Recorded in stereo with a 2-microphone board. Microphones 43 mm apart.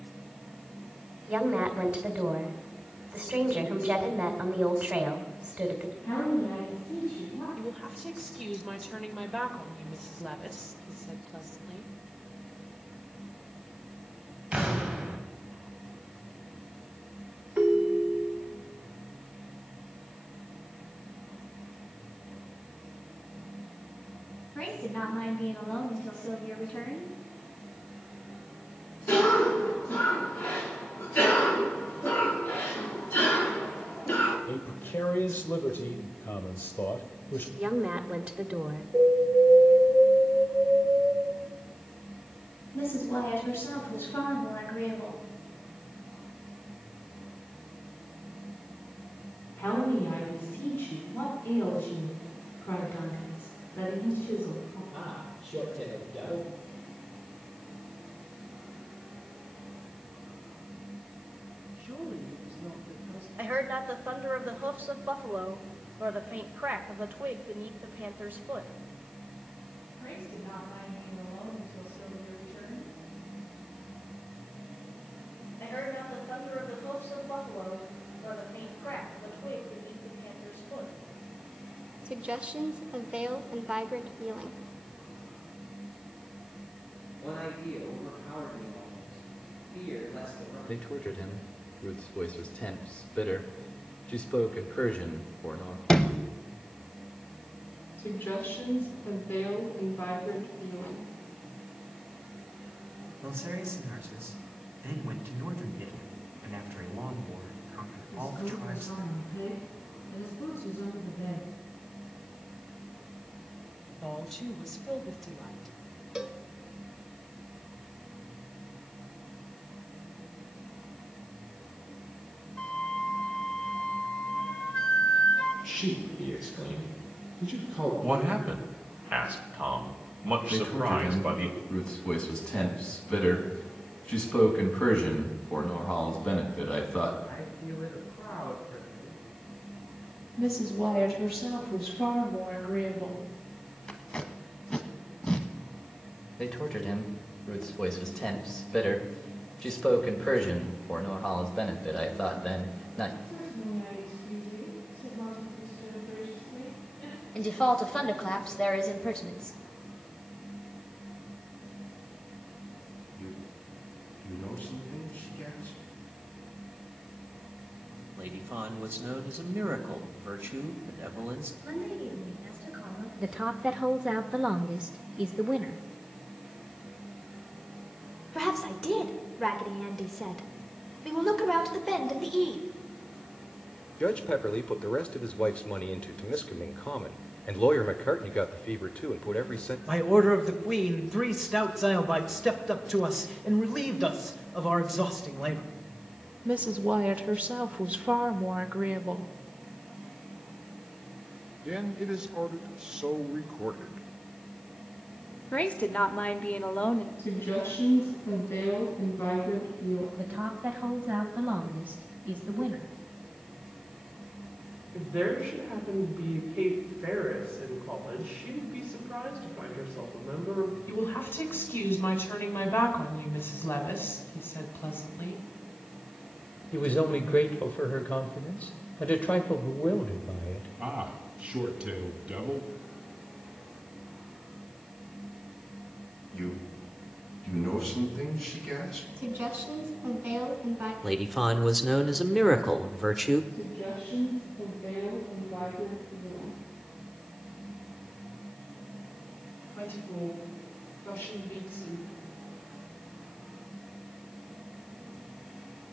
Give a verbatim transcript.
Young Matt went to the door. The stranger whom Jed had met on the old trail stood at the door. "You will have to excuse my turning my back on you, Missus Levis," he said pleasantly. Grace did not mind being alone until Sylvia returned. A precarious liberty, Commons thought, which... Young Matt went to the door. Missus Wyatt herself was far more agreeable. "Tell me, I beseech you, what ails you?" cried Diamond, letting his chisel. "Ah, short-tailed devil." Surely it was not because... I heard not the thunder of the hoofs of buffalo, nor the faint crack of a twig beneath the panther's foot. Grace did not mind being alone until Sylvia returned. I heard not the thunder of the hoofs of buffalo, nor the faint crack of a twig beneath the panther's foot. Suggestions of veiled and vibrant feeling. One idea overpowered me almost. Fear lest the... They tortured him. Ruth's voice was tense, bitter. She spoke in Persian, or not. Suggestions of veiled and vibrant feeling. Belisarius and Narcissus then went to northern Gideon, and after a long war, conquered all the tribes. And his boots was under the bed. All, too, was filled with delight. "Sheep," he exclaimed. "Did you call..." "What happened?" asked Tom, much they surprised by the... Ruth's voice was tense, bitter. She spoke in Persian, for Norhal's benefit, I thought. I feel it a crowd for you. Missus Wyatt herself was far more agreeable. They tortured him. Ruth's voice was tense, bitter. She spoke in Persian, for Norhal's benefit, I thought then. Not... In default of thunderclaps, there is impertinence. You, you know something, she gasped. Lady Fawn was known as a miracle, virtue, benevolence. Monday evening, Master Carlo. The top that holds out the longest is the winner. Perhaps I did, Raggedy Andy said. We will look around to the bend of the E. Judge Pepperly put the rest of his wife's money into Temiskaming Common, and Lawyer McCartney got the fever too and put every cent... By order of the Queen, three stout Zyobites stepped up to us and relieved us of our exhausting labor. Missus Wyatt herself was far more agreeable. Then it is ordered so recorded. Grace did not mind being alone. Suggestions from veiled and vibrant feeling. The top that holds out the longest is the winner. If there should happen to be Kate Ferris in college, she would be surprised to find herself a member of... You will have to excuse my turning my back on you, Missus Levis, he said pleasantly. He was only grateful for her confidence, and a trifle bewildered by it. Ah, short-tailed devil. You... you know something, she gasped. Suggestions of veiled and vibrant... Lady Fawn was known as a miracle, virtue... Suggestions of veiled and vibrant feeling. Plentiful, gushing beaks and...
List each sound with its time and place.
1.3 s a woman speaking: 40° right (ahead or behind), 2 m
6.0 s a woman speaking: 55° left (ahead or behind), 8 m
7.6 s a woman speaking: 5° right (ahead or behind), 1.6 m
14.5 s an explosion: 30° right (ahead or behind), 2.5 m
17.6 s a ringtone: 50° right (ahead or behind), 1.6 m
24.6 s a woman speaking: 20° left (ahead or behind), 4.5 m
29.1 s a cough: 40° left (ahead or behind), 4 m
34.5 s a man speaking: 55° left (ahead or behind), 1.5 m
37.6 s a woman speaking: 30° right (ahead or behind), 1.4 m
38.9 s an alarm: 15° right (ahead or behind), 6.5 m
42.7 s a woman speaking: 55° left (ahead or behind), 5.5 m
49.6 s a woman speaking: 45° left (ahead or behind), 3.5 m
54.9 s a man speaking: 5° right (ahead or behind), 8 m
61.8 s a woman speaking: 30° right (ahead or behind), 5.5 m
63.4 s a woman speaking: 45° right (ahead or behind), 1.5 m
70.0 s a woman speaking: 55° left (ahead or behind), 9 m
75.6 s a woman speaking: 50° left (ahead or behind), 7 m
82.0 s a woman speaking: 25° right (ahead or behind), 0.9 m
87.2 s a man speaking: 20° left (ahead or behind), 7 m
90.7 s a man speaking: 25° left (ahead or behind), 1.2 m
95.9 s a sliding door: 15° left (ahead or behind), 0.8 m
98.0 s a woman speaking: 45° left (ahead or behind), 4 m
103.2 s a man speaking: 65° right (ahead or behind), 2.5 m
108.1 s a woman speaking: 65° left (ahead or behind), 4.5 m
114.0 s a woman speaking: 5° left (ahead or behind), 1.7 m
116.2 s a cowbell: 20° right (ahead or behind), 0.9 m
122.6 s a flute: 20° left (ahead or behind), 1.4 m
125.6 s a man speaking: 5° right (ahead or behind), 7.5 m
128.0 s a man speaking: 35° right (ahead or behind), 2.5 m
130.5 s a man speaking: 20° left (ahead or behind), 3 m
137.2 s a man speaking: 55° left (ahead or behind), 6 m
140.4 s a woman speaking: centre (ahead or behind), 6 m
143.9 s tape being pulled: 20° left (ahead or behind), 1.2 m
146.4 s a man speaking: 10° left (ahead or behind), 2 m
153.2 s a woman speaking: 30° left (ahead or behind), 8.5 m
157.3 s a woman speaking: 15° left (ahead or behind), 1.9 m
163.2 s a man speaking: 35° left (ahead or behind), 4 m
168.2 s a man speaking: 60° right (ahead or behind), 1.7 m
171.6 s a woman speaking: 45° right (ahead or behind), 5 m
173.2 s a woman speaking: 25° right (ahead or behind), 0.8 m
178.3 s a woman speaking: 5° left (ahead or behind), 1.4 m
184.0 s a man speaking: 30° left (ahead or behind), 0.9 m
189.9 s a man speaking: 5° right (ahead or behind), 1.7 m
196.4 s a woman speaking: 35° right (ahead or behind), 0.9 m
201.6 s a man speaking: 20° right (ahead or behind), 0.8 m
205.5 s a woman speaking: 35° left (ahead or behind), 0.9 m
207.2 s a woman speaking: 65° left (ahead or behind), 3.5 m
210.2 s a woman speaking: 45° right (ahead or behind), 2.5 m
214.9 s a woman speaking: 40° right (ahead or behind), 5.5 m
220.9 s a woman speaking: 55° left (ahead or behind), 2.5 m
226.7 s a man speaking: 35° left (ahead or behind), 1.3 m
230.8 s a man speaking: 30° right (ahead or behind), 1.8 m
236.3 s a man speaking: 5° left (ahead or behind), 4.5 m
239.2 s a woman speaking: 55° right (ahead or behind), 4 m
241.0 s a man speaking: 5° right (ahead or behind), 1.0 m
243.5 s a woman speaking: 65° left (ahead or behind), 8 m
249.8 s a woman speaking: 45° left (ahead or behind), 5.5 m